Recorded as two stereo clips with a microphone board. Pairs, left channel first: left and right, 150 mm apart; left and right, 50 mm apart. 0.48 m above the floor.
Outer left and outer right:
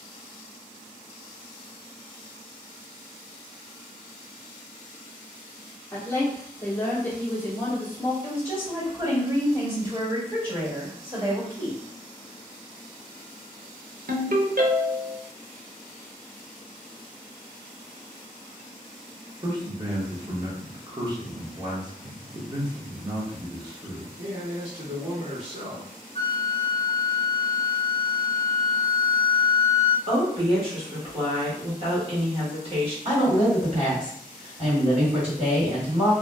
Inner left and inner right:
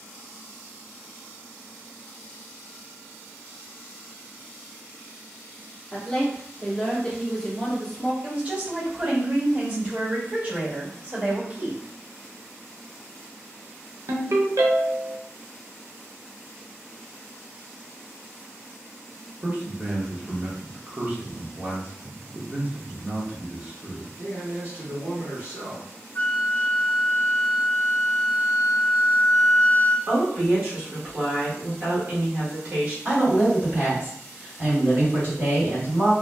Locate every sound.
5.9 s a woman speaking: 15° left (ahead or behind), 0.8 m
8.2 s a woman speaking: 30° right (ahead or behind), 1.8 m
14.1 s a ringtone: 75° right (ahead or behind), 0.6 m
19.4 s a man speaking: 30° right (ahead or behind), 0.7 m
24.2 s a man speaking: 40° right (ahead or behind), 1.7 m
26.1 s a flute: 35° left (ahead or behind), 0.6 m
30.1 s a woman speaking: 40° right (ahead or behind), 1.2 m
33.0 s a woman speaking: 50° right (ahead or behind), 1.9 m